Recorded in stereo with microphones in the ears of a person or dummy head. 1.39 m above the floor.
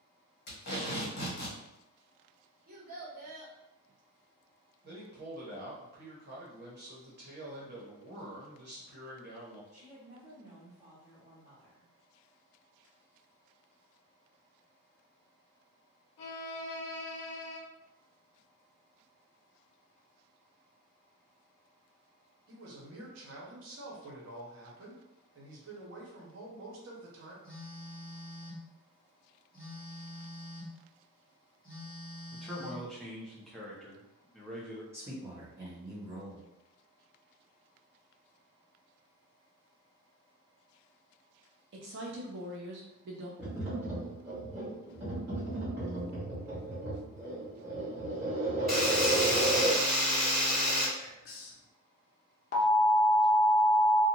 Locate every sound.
0.5 s tape being pulled: 60° left (ahead or behind), 1.4 m
2.7 s a child speaking: 50° right (ahead or behind), 1.0 m
4.8 s a man speaking: 50° right (ahead or behind), 1.1 m
9.7 s a woman speaking: 10° right (ahead or behind), 1.1 m
16.2 s a violin: 55° left (ahead or behind), 0.6 m
22.5 s a man speaking: 75° right (ahead or behind), 1.1 m
27.4 s a phone buzzing: 5° right (ahead or behind), 1.6 m
32.3 s a man speaking: 5° left (ahead or behind), 0.7 m
34.9 s a man speaking: 10° right (ahead or behind), 1.5 m
41.7 s a woman speaking: 60° right (ahead or behind), 0.8 m
43.4 s tapping: 10° right (ahead or behind), 1.4 m
48.7 s a buzzer: centre (ahead or behind), 1.1 m
51.0 s whispering: 65° left (ahead or behind), 0.6 m
52.5 s an alarm: 40° left (ahead or behind), 0.7 m